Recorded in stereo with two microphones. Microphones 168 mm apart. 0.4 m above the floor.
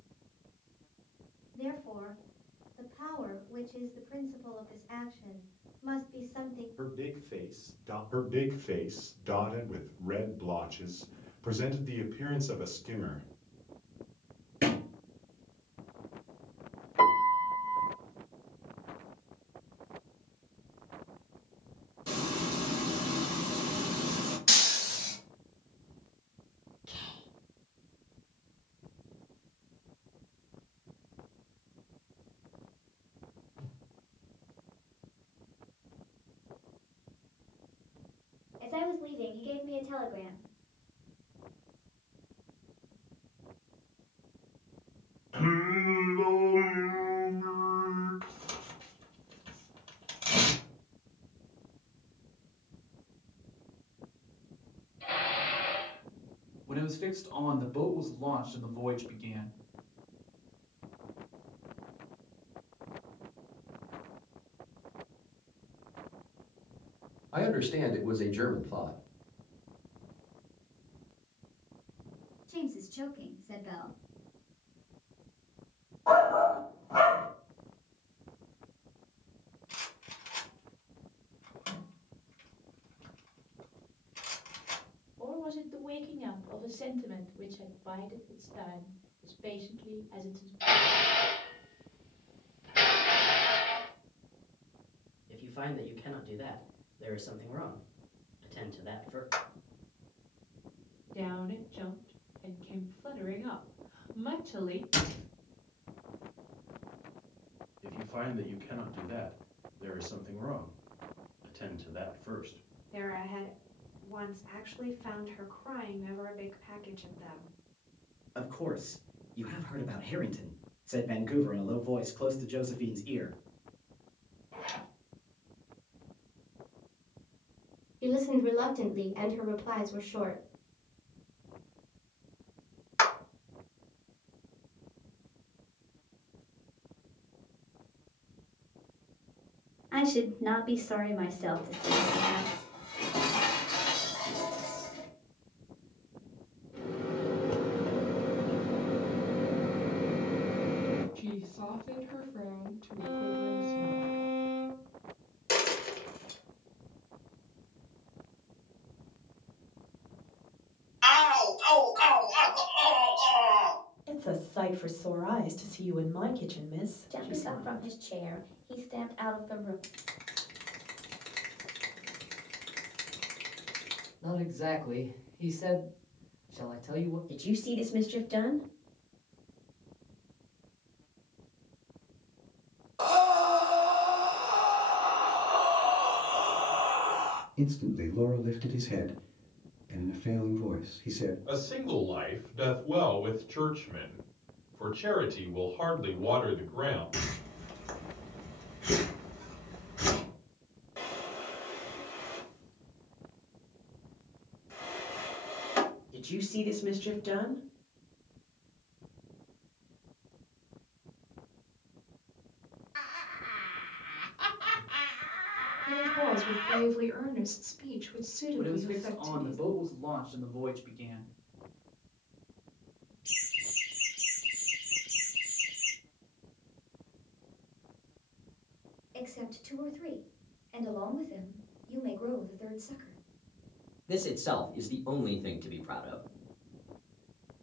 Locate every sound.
1.5 s a woman speaking: 60° left (ahead or behind), 1.5 m
6.8 s a man speaking: 20° right (ahead or behind), 0.8 m
8.1 s a man speaking: 15° right (ahead or behind), 0.9 m
14.6 s a thud: 70° right (ahead or behind), 0.7 m
17.0 s a piano: 35° left (ahead or behind), 1.4 m
22.1 s frying: 30° right (ahead or behind), 1.0 m
24.5 s breaking glass: 70° left (ahead or behind), 1.3 m
26.9 s whispering: 5° right (ahead or behind), 1.0 m
33.5 s a whoosh: 25° right (ahead or behind), 1.5 m
38.6 s a woman speaking: 30° right (ahead or behind), 1.3 m
45.3 s singing: 40° left (ahead or behind), 1.1 m
48.2 s tearing paper: 35° right (ahead or behind), 0.8 m
55.0 s dishes clattering: 60° left (ahead or behind), 1.3 m
56.7 s a man speaking: 45° left (ahead or behind), 1.7 m
67.3 s a man speaking: 10° right (ahead or behind), 1.0 m
72.5 s a woman speaking: 15° left (ahead or behind), 1.8 m
76.1 s a shout: 20° left (ahead or behind), 1.0 m
79.7 s a rattle: 50° left (ahead or behind), 0.8 m
85.2 s a woman speaking: 10° right (ahead or behind), 1.0 m
90.6 s dishes clattering: 65° left (ahead or behind), 1.2 m
95.3 s a man speaking: 35° left (ahead or behind), 0.9 m
99.3 s a clap: 25° left (ahead or behind), 0.8 m
101.1 s a woman speaking: 15° left (ahead or behind), 1.2 m
104.9 s a door slam: 50° left (ahead or behind), 0.8 m
107.8 s a man speaking: 25° right (ahead or behind), 1.0 m
112.9 s a woman speaking: 15° left (ahead or behind), 1.3 m
118.3 s a man speaking: 10° left (ahead or behind), 1.1 m
124.5 s a zipper: 30° right (ahead or behind), 0.8 m
128.0 s a woman speaking: 45° left (ahead or behind), 1.4 m
133.0 s a clap: 15° left (ahead or behind), 0.7 m
139.9 s a woman speaking: 5° left (ahead or behind), 1.1 m
141.6 s dishes clattering: 25° left (ahead or behind), 0.9 m
146.7 s a microwave: 5° left (ahead or behind), 1.1 m
151.2 s a woman speaking: 50° left (ahead or behind), 2.0 m
153.0 s a violin: 25° right (ahead or behind), 1.5 m
155.5 s a dropped coin: 65° left (ahead or behind), 0.5 m
161.0 s a shout: centre (ahead or behind), 1.2 m
164.1 s a woman speaking: 30° left (ahead or behind), 1.2 m
167.1 s a woman speaking: 25° left (ahead or behind), 1.6 m
169.8 s a finger snap: 5° left (ahead or behind), 0.8 m
174.2 s a man speaking: 40° left (ahead or behind), 1.8 m
177.3 s a woman speaking: 40° left (ahead or behind), 1.8 m
183.0 s breathing: 30° right (ahead or behind), 0.6 m
187.6 s a man speaking: 45° right (ahead or behind), 1.1 m
191.5 s a man speaking: 20° right (ahead or behind), 1.4 m
197.1 s a whoosh: 15° left (ahead or behind), 1.1 m
201.0 s a drawer: 15° left (ahead or behind), 0.6 m
206.1 s a woman speaking: 40° left (ahead or behind), 1.3 m
212.9 s laughter: 30° left (ahead or behind), 1.5 m
215.9 s a woman speaking: centre (ahead or behind), 1.7 m
218.6 s a man speaking: 25° right (ahead or behind), 0.9 m
223.2 s laughter: 25° left (ahead or behind), 1.0 m
229.1 s a woman speaking: 40° left (ahead or behind), 1.7 m
234.1 s a man speaking: 15° left (ahead or behind), 0.8 m